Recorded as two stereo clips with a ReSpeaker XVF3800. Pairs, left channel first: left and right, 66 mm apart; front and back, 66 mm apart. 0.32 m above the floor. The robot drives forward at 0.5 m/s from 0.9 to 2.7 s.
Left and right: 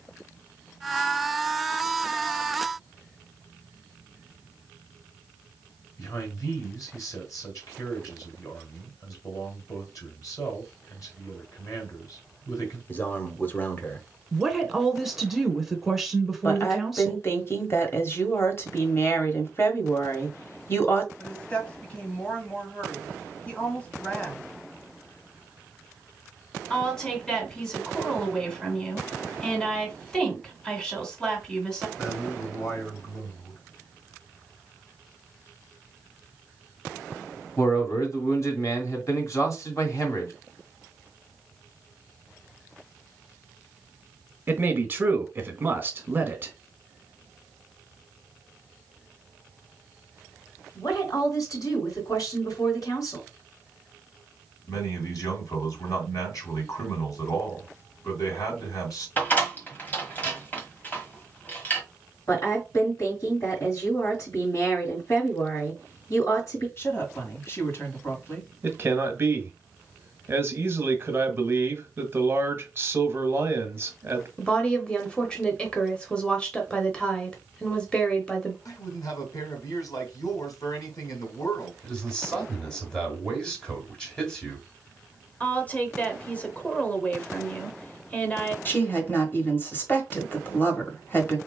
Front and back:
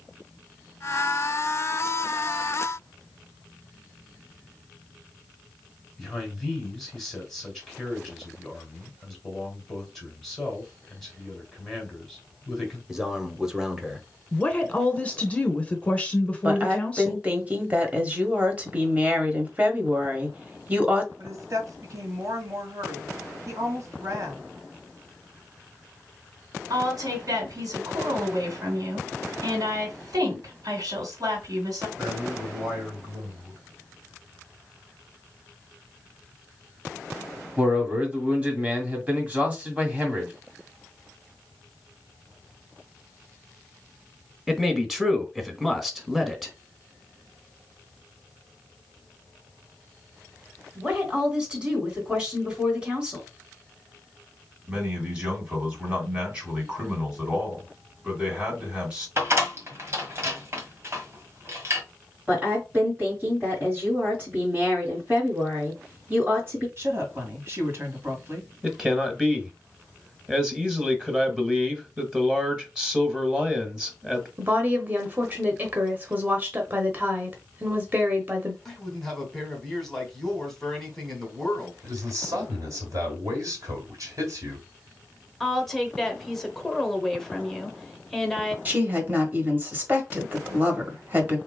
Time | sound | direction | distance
6.0 | a man speaking | 80° left | 2.5 m
12.9 | a man speaking | 105° left | 0.9 m
14.3 | a woman speaking | 10° right | 1.1 m
16.4 | a woman speaking | 120° left | 1.3 m
21.2 | a woman speaking | 155° left | 1.7 m
26.7 | a woman speaking | 165° left | 2.5 m
32.0 | a man speaking | 110° left | 2.5 m
37.6 | a man speaking | 115° left | 2 m
44.5 | a man speaking | 95° right | 1.1 m
50.8 | a woman speaking | 105° left | 2.5 m
54.7 | a man speaking | 110° left | 2.5 m
59.2 | a door slam | 145° left | 1.4 m
62.3 | a woman speaking | 115° left | 2 m
66.8 | a woman speaking | 135° left | 1.8 m
68.6 | a man speaking | 110° right | 1.0 m
74.4 | a woman speaking | 150° left | 0.9 m
78.7 | a man speaking | 80° left | 2.0 m
81.8 | a man speaking | 165° left | 2.5 m
85.4 | a woman speaking | 75° left | 0.9 m
88.7 | a woman speaking | 130° left | 1.6 m